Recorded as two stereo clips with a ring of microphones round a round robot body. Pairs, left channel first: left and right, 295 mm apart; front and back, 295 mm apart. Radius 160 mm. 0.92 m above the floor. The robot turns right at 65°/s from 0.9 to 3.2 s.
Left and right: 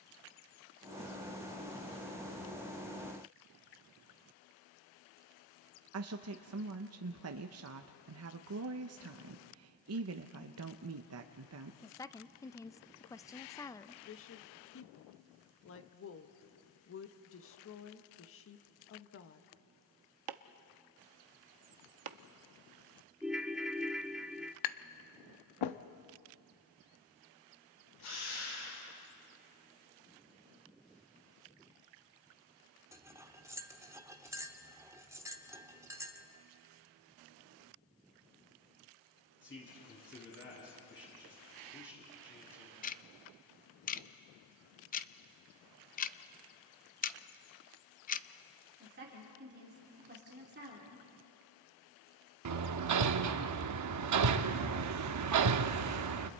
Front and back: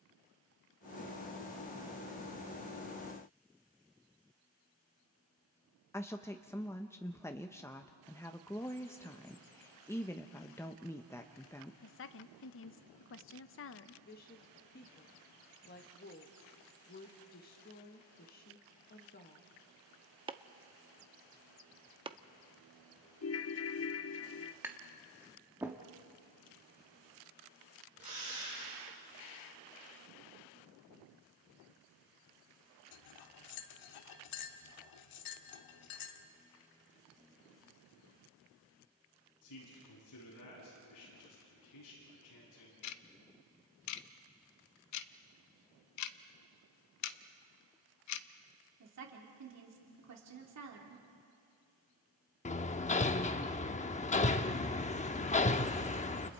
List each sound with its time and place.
5.9 s a woman speaking: 80° right, 0.8 m
11.8 s a woman speaking: 15° left, 0.6 m
14.1 s a woman speaking: 55° left, 1.4 m
20.3 s chopping: 105° right, 0.7 m
23.2 s a ringtone: 5° right, 0.5 m
24.6 s tapping: 95° left, 0.8 m
28.0 s a drill: 110° left, 10 m
32.9 s cutlery clinking: 10° right, 1.3 m
39.4 s a man speaking: 40° left, 9 m
42.8 s ticking: 30° left, 0.6 m
48.8 s a woman speaking: 150° right, 3 m
52.5 s hammering: 65° right, 0.7 m